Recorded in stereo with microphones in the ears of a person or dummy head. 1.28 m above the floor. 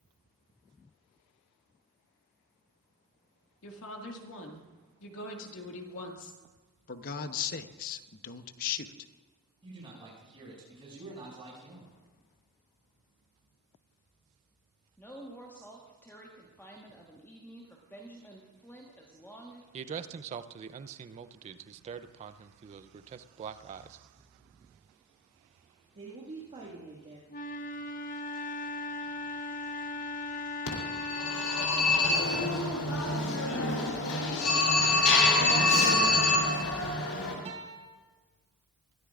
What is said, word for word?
Your father's one. You're going to do what he wants. For God's sakes, don't shoot. You do not like to hear it because you are not like him. No more solitary confinement of an evening for Benjamin Flint as long as... He addressed himself to the unseen multitudes who stared upon him through those grotesque black eyes. They will be fighting again.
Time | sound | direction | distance
3.6 | a woman speaking | 70° left (ahead or behind) | 2 m
6.9 | a man speaking | 50° left (ahead or behind) | 0.8 m
9.6 | a man speaking | 25° right (ahead or behind) | 6.5 m
15.0 | a woman speaking | 10° left (ahead or behind) | 1.4 m
19.7 | a man speaking | 35° right (ahead or behind) | 0.6 m
25.9 | a woman speaking | 30° right (ahead or behind) | 2.0 m
27.3 | a flute | 40° left (ahead or behind) | 0.6 m
30.7 | a phone ringing | 85° left | 3.5 m
37.5 | a guitar | 30° right (ahead or behind) | 1.0 m